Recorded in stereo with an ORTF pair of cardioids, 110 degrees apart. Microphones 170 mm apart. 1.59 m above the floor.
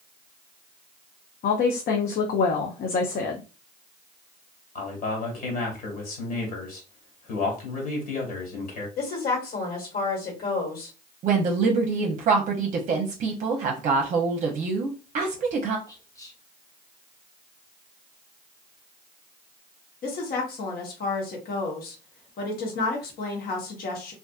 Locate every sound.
1.4 s a woman speaking: 60° left, 0.6 m
4.8 s a man speaking: 60° left, 1.7 m
9.0 s a woman speaking: 65° left, 1.6 m
11.2 s a woman speaking: 50° right, 0.6 m
15.9 s whispering: 20° left, 1.1 m
20.0 s a woman speaking: 60° left, 1.1 m